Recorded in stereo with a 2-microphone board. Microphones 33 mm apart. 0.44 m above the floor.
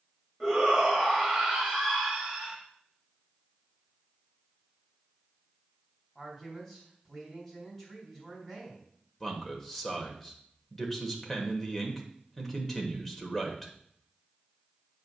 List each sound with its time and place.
0.4 s a shout: 5° left (ahead or behind), 2.5 m
6.2 s a man speaking: 10° left (ahead or behind), 3.5 m
9.2 s a man speaking: 5° left (ahead or behind), 1.3 m